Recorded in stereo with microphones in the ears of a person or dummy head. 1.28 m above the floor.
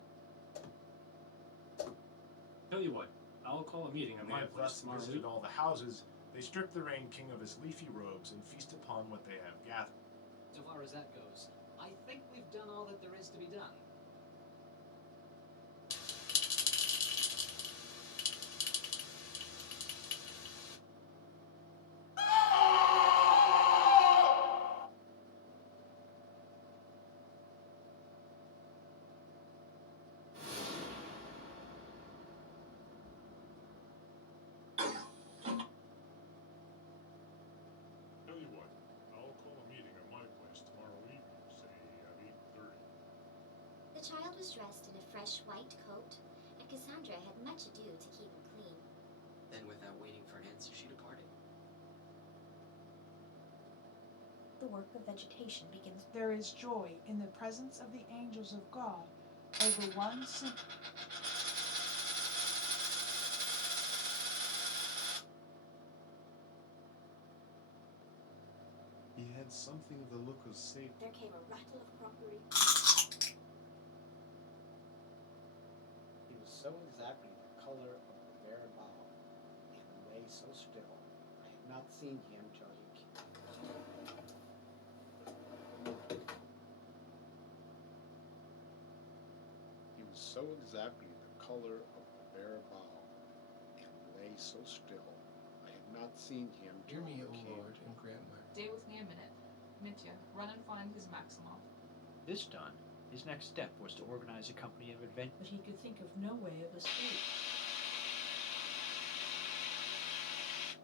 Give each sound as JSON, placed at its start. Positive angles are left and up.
{"t": 0.6, "sound": "a whoosh", "side_deg": 80, "distance_m": 1.2}
{"t": 2.7, "sound": "a man speaking", "side_deg": -65, "distance_m": 0.9}
{"t": 4.2, "sound": "a man speaking", "side_deg": 60, "distance_m": 1.4}
{"t": 10.5, "sound": "a man speaking", "side_deg": -45, "distance_m": 1.0}
{"t": 15.9, "sound": "a bell", "side_deg": 20, "distance_m": 1.0}
{"t": 22.2, "sound": "a scream", "side_deg": 50, "distance_m": 0.7}
{"t": 30.3, "sound": "a whoosh", "side_deg": -55, "distance_m": 1.5}
{"t": 34.8, "sound": "a toilet flushing", "side_deg": -40, "distance_m": 0.5}
{"t": 38.3, "sound": "a man speaking", "side_deg": 45, "distance_m": 1.2}
{"t": 43.9, "sound": "a woman speaking", "side_deg": -60, "distance_m": 0.9}
{"t": 49.5, "sound": "a man speaking", "side_deg": -15, "distance_m": 1.2}
{"t": 54.6, "sound": "a woman speaking", "side_deg": 40, "distance_m": 1.0}
{"t": 56.1, "sound": "a woman speaking", "side_deg": 0, "distance_m": 1.0}
{"t": 59.5, "sound": "a dropped coin", "side_deg": -45, "distance_m": 0.7}
{"t": 69.2, "sound": "a man speaking", "side_deg": 35, "distance_m": 0.5}
{"t": 71.0, "sound": "a woman speaking", "side_deg": -40, "distance_m": 1.1}
{"t": 72.5, "sound": "chewing", "side_deg": 20, "distance_m": 1.0}
{"t": 76.3, "sound": "a man speaking", "side_deg": -35, "distance_m": 0.6}
{"t": 83.2, "sound": "a drawer", "side_deg": 25, "distance_m": 0.7}
{"t": 90.0, "sound": "a man speaking", "side_deg": 40, "distance_m": 0.6}
{"t": 96.9, "sound": "a man speaking", "side_deg": -25, "distance_m": 1.3}
{"t": 98.5, "sound": "a woman speaking", "side_deg": -30, "distance_m": 1.5}
{"t": 102.3, "sound": "a man speaking", "side_deg": 5, "distance_m": 0.6}
{"t": 105.4, "sound": "a woman speaking", "side_deg": -50, "distance_m": 1.2}
{"t": 106.8, "sound": "a hiss", "side_deg": 45, "distance_m": 0.7}